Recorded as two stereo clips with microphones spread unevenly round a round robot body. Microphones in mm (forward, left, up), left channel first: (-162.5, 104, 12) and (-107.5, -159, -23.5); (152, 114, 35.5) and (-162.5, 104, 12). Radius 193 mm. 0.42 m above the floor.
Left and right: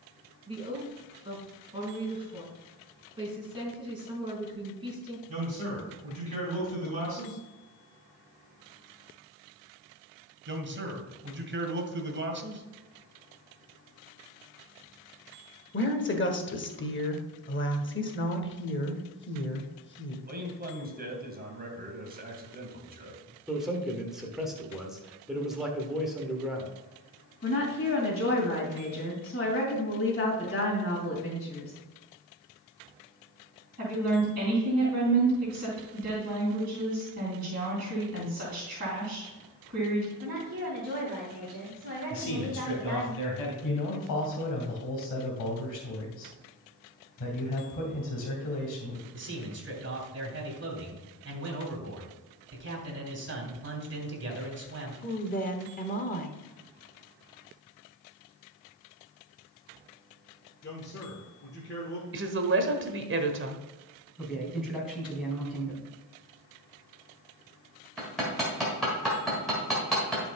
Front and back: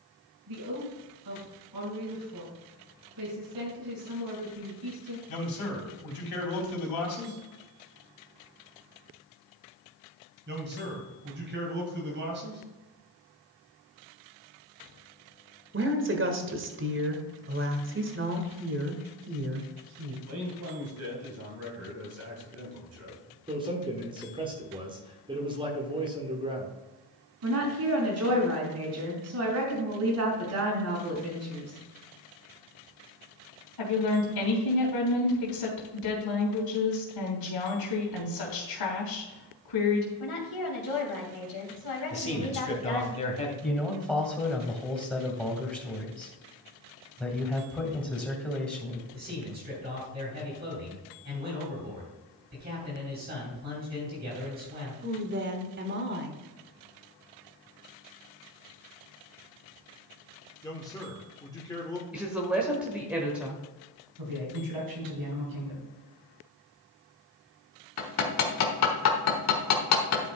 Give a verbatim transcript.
The oath of Henri the Fourth places sanctity somewhere between feasting. Young sir, would you care to look through the glasses? Young sir, would you care to look through the glasses? Where's Augustus, dear? Alas, he's not here, here, here. Lane Fleming's death is on record as accidental, Judge. Though some convinced suppressed it was, that it was like a voice underground. We're not here on a joyride, Major, so I reckon we'll leave out the dime novel adventures. Have you learned anything at Redmond except dead languages and geometry and such trash? Queried. We're not here on a joyride, Major, so I reckon the scene is stripped off their head. You know one falsehood of the whole set of vulgar stories that you have put into circulation. The seamen stripped off their heavy clothing and went overboard. The captain and his son plunged in together and swam. Who then am I? Young sir, would you care to look? It is a letter to the editor. Will be an introduction to the Animal Kingdom.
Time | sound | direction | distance
0.5 | a woman speaking | 150° right | 4.5 m
5.3 | a man speaking | 10° right | 3.5 m
10.5 | a man speaking | 120° right | 2.0 m
15.7 | a woman speaking | 145° left | 1.6 m
20.3 | a man speaking | 130° right | 2.5 m
23.5 | a man speaking | 145° right | 1.5 m
27.4 | a woman speaking | 160° left | 3 m
33.8 | a woman speaking | 15° right | 3 m
40.2 | a woman speaking | 15° right | 3 m
42.1 | a man speaking | 70° left | 2.5 m
43.6 | a man speaking | 90° left | 3 m
49.1 | a man speaking | 115° right | 3 m
55.0 | a woman speaking | 155° left | 1.2 m
60.6 | a man speaking | 80° left | 1.4 m
62.1 | a woman speaking | 95° right | 1.2 m
64.2 | a man speaking | 165° right | 4 m
68.0 | hammering | 5° left | 1.5 m